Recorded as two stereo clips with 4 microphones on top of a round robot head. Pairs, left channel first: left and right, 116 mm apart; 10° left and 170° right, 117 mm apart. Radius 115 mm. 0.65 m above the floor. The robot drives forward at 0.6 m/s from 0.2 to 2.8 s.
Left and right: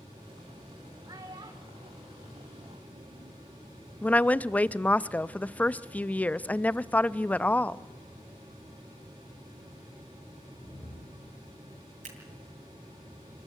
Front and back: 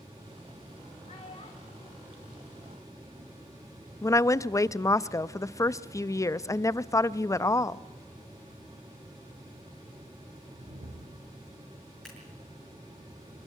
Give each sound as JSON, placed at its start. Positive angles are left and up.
{"t": 1.1, "sound": "a child speaking", "azimuth_deg": -30, "distance_m": 1.5}
{"t": 4.0, "sound": "a woman speaking", "azimuth_deg": 25, "distance_m": 0.5}
{"t": 10.4, "sound": "a whoosh", "azimuth_deg": 175, "distance_m": 3.0}
{"t": 12.0, "sound": "scissors", "azimuth_deg": -75, "distance_m": 6.0}